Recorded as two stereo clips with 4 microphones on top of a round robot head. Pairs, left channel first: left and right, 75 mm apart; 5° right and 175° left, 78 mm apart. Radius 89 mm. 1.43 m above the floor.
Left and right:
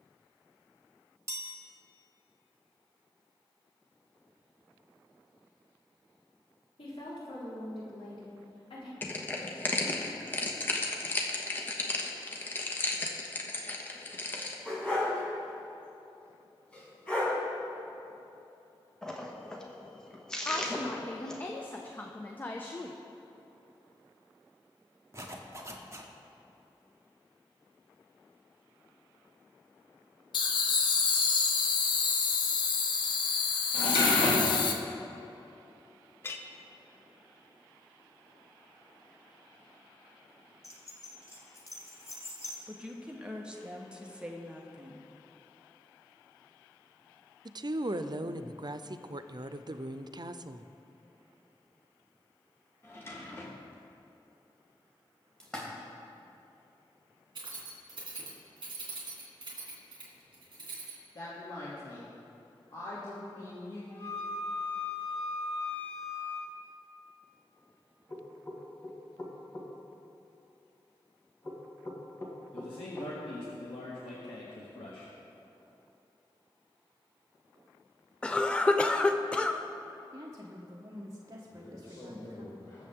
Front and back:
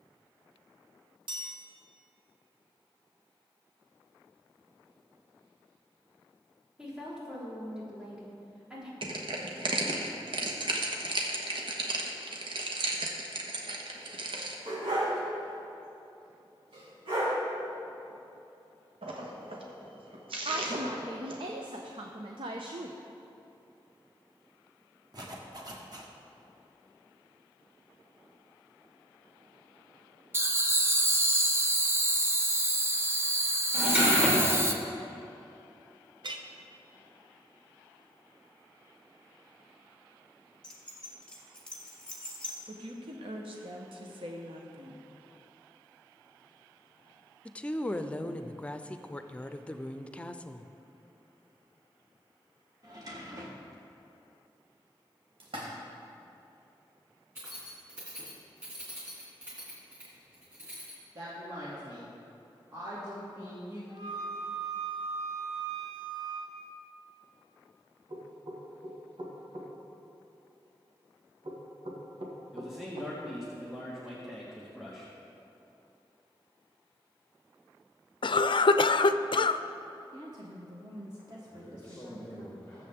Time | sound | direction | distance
1.3 | a chime | 145° right | 1.4 m
6.8 | a woman speaking | 95° left | 4 m
9.0 | crushing | 155° left | 1.3 m
14.7 | a dog barking | 165° left | 4 m
19.0 | a splash | 170° left | 1.3 m
20.4 | a woman speaking | 155° left | 0.7 m
25.1 | a zipper | 145° right | 1.5 m
30.3 | laughter | 115° left | 1.3 m
33.7 | a drawer | 100° left | 3.5 m
36.2 | a clink | 150° left | 0.7 m
40.6 | keys jangling | 65° left | 0.7 m
42.7 | a woman speaking | 170° right | 1.2 m
47.5 | a woman speaking | 80° right | 0.6 m
52.8 | a drawer | 145° left | 1.4 m
55.4 | a splash | 170° left | 2.5 m
57.4 | keys jangling | 120° right | 3 m
61.1 | a woman speaking | 125° left | 2.5 m
63.9 | a flute | 145° left | 3.5 m
68.1 | knocking | 150° left | 1.8 m
72.5 | a man speaking | 90° left | 1.6 m
78.2 | a cough | 10° left | 0.6 m
80.1 | a woman speaking | 140° right | 1.1 m
81.5 | a man speaking | 70° left | 3.5 m